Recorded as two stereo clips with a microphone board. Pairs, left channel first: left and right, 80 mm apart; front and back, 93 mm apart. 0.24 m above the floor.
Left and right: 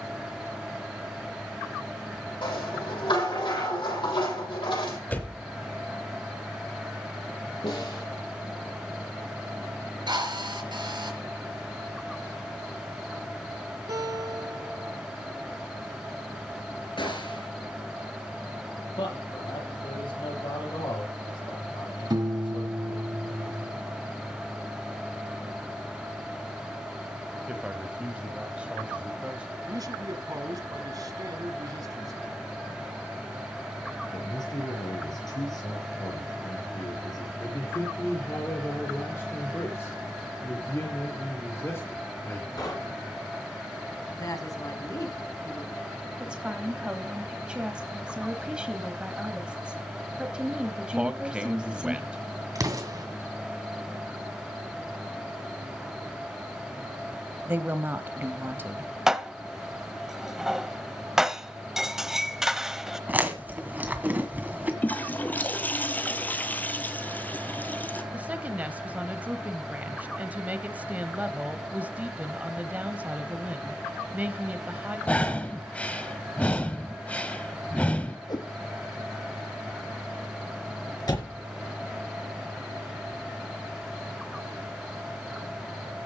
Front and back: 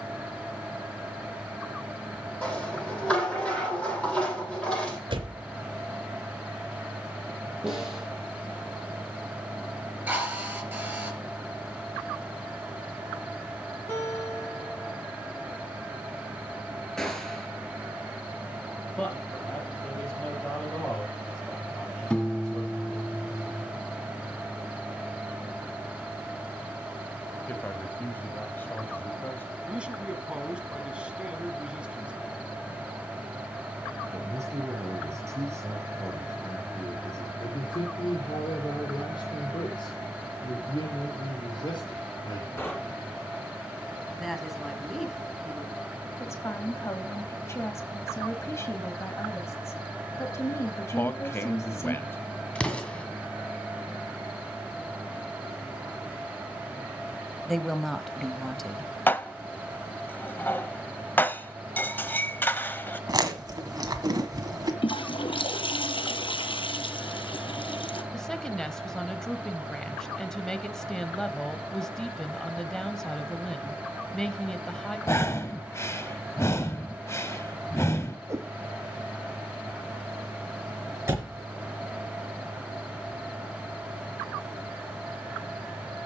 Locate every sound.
2.4 s a rattle: 80° left, 9 m
5.1 s a door slam: 160° left, 2.5 m
7.6 s a snare drum: 100° left, 7 m
10.1 s a drill: 105° right, 4.5 m
13.9 s a guitar: 60° right, 3.5 m
17.0 s a gunshot: 85° left, 2.5 m
19.0 s a man speaking: 80° left, 6.5 m
22.1 s a piano: 75° right, 0.9 m
27.5 s a man speaking: 30° right, 1.0 m
29.7 s a man speaking: 105° right, 1.7 m
34.1 s a man speaking: 120° left, 7 m
37.4 s a man speaking: 35° left, 4 m
42.6 s knocking: 60° left, 2.5 m
44.1 s a woman speaking: 95° left, 1.9 m
46.2 s a woman speaking: 20° right, 1.2 m
51.0 s a man speaking: 30° right, 1.2 m
52.5 s an explosion: 75° right, 2.5 m
57.5 s a woman speaking: 85° right, 1.0 m
59.1 s dishes clattering: 15° right, 0.8 m
63.1 s chewing: 150° right, 1.7 m
64.8 s a toilet flushing: 20° left, 0.9 m
68.1 s a woman speaking: 70° right, 0.9 m
75.1 s breathing: 30° left, 1.0 m
78.3 s a whoosh: 125° left, 1.4 m
81.1 s a door slam: 120° left, 3 m